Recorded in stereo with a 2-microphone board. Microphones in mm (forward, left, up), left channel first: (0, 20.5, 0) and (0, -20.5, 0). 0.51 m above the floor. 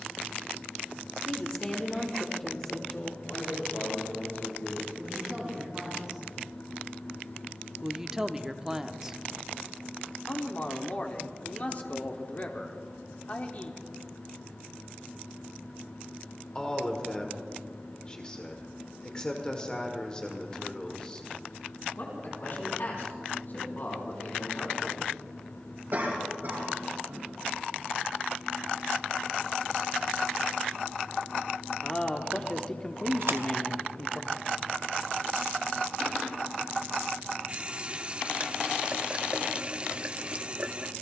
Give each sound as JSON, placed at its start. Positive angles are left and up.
{"t": 1.2, "sound": "a woman speaking", "side_deg": 20, "distance_m": 1.7}
{"t": 3.3, "sound": "a man speaking", "side_deg": 75, "distance_m": 5.0}
{"t": 5.0, "sound": "a woman speaking", "side_deg": -15, "distance_m": 4.5}
{"t": 7.8, "sound": "a woman speaking", "side_deg": -15, "distance_m": 0.6}
{"t": 10.3, "sound": "a man speaking", "side_deg": 40, "distance_m": 1.2}
{"t": 16.6, "sound": "a man speaking", "side_deg": 25, "distance_m": 1.6}
{"t": 22.0, "sound": "a man speaking", "side_deg": 60, "distance_m": 5.0}
{"t": 25.9, "sound": "a cough", "side_deg": -50, "distance_m": 3.0}
{"t": 31.8, "sound": "a man speaking", "side_deg": 25, "distance_m": 0.9}
{"t": 33.2, "sound": "a splash", "side_deg": -75, "distance_m": 0.7}
{"t": 37.5, "sound": "a running tap", "side_deg": -25, "distance_m": 0.6}